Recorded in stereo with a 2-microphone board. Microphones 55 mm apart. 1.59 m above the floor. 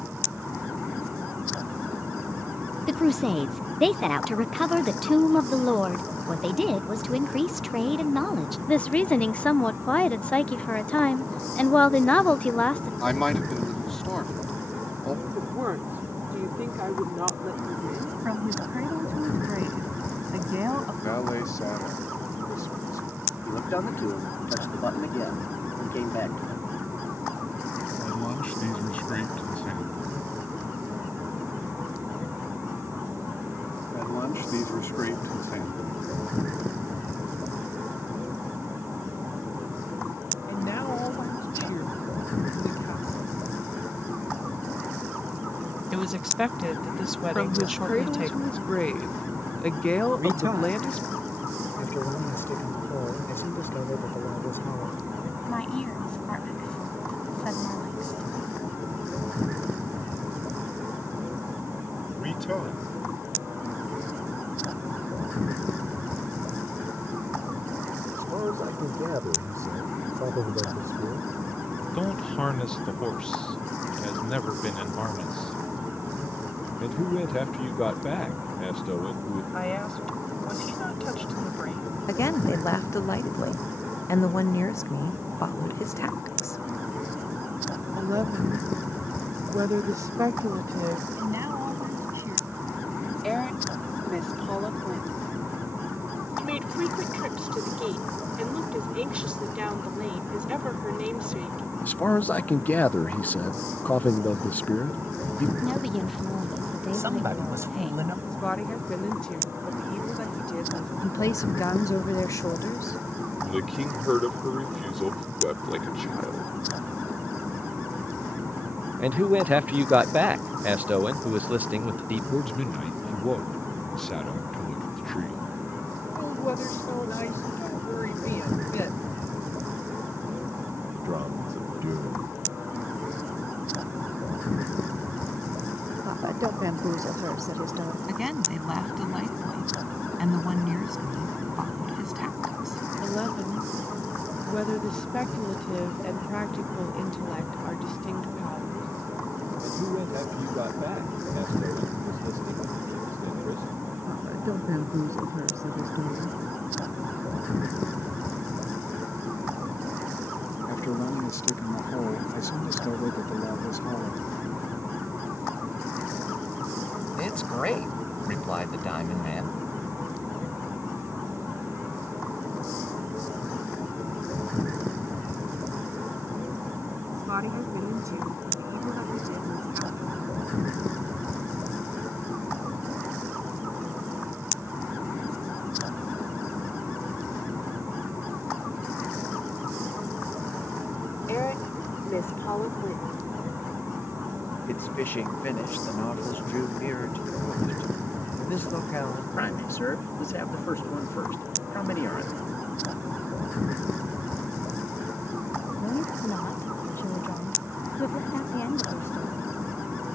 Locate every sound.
2.9 s a woman speaking: 5° right (ahead or behind)
8.7 s a woman speaking: 25° left (ahead or behind)
13.0 s a man speaking: 10° left (ahead or behind)
15.2 s a woman speaking: 40° right (ahead or behind)
18.2 s a woman speaking: 40° right (ahead or behind)
21.0 s a man speaking: 75° left (ahead or behind)
23.4 s a man speaking: 50° left (ahead or behind)
28.0 s a man speaking: 25° left (ahead or behind)
33.9 s a man speaking: 60° left (ahead or behind)
40.5 s a woman speaking: 70° left (ahead or behind)
45.9 s a woman speaking: 10° right (ahead or behind)
47.4 s a woman speaking: 20° left (ahead or behind)
50.2 s a man speaking: 70° right (ahead or behind)
51.8 s a man speaking: 45° left (ahead or behind)
55.5 s a woman speaking: 15° left (ahead or behind)
62.2 s a man speaking: 5° left (ahead or behind)
68.1 s a man speaking: 65° right (ahead or behind)
71.8 s a man speaking: 15° left (ahead or behind)
76.8 s a man speaking: 10° left (ahead or behind)
79.5 s a woman speaking: 15° left (ahead or behind)
82.1 s a woman speaking: 60° left (ahead or behind)
88.0 s a woman speaking: 80° right
91.2 s a woman speaking: 60° right (ahead or behind)
93.2 s a woman speaking: 5° left (ahead or behind)
96.4 s a woman speaking: 20° right (ahead or behind)
101.8 s a man speaking: 30° left (ahead or behind)
105.6 s a woman speaking: 5° right (ahead or behind)
106.9 s a man speaking: 55° right (ahead or behind)
108.2 s a woman speaking: 15° left (ahead or behind)
111.0 s a woman speaking: 75° left (ahead or behind)
113.4 s a man speaking: 5° right (ahead or behind)
119.0 s a man speaking: 30° right (ahead or behind)
122.3 s a man speaking: 10° left (ahead or behind)
126.2 s a woman speaking: 55° left (ahead or behind)
130.9 s a man speaking: 75° right (ahead or behind)
136.1 s a woman speaking: 80° right
138.1 s a woman speaking: 5° right (ahead or behind)
143.0 s a woman speaking: 15° left (ahead or behind)
149.6 s a man speaking: 75° right (ahead or behind)
154.1 s a woman speaking: 60° right (ahead or behind)
160.7 s a man speaking: 70° left (ahead or behind)
167.2 s a man speaking: 20° left (ahead or behind)
177.1 s a woman speaking: 70° right (ahead or behind)
191.3 s a woman speaking: 50° left (ahead or behind)
194.7 s a man speaking: 40° left (ahead or behind)
199.4 s a man speaking: 60° left (ahead or behind)
205.8 s a woman speaking: 45° left (ahead or behind)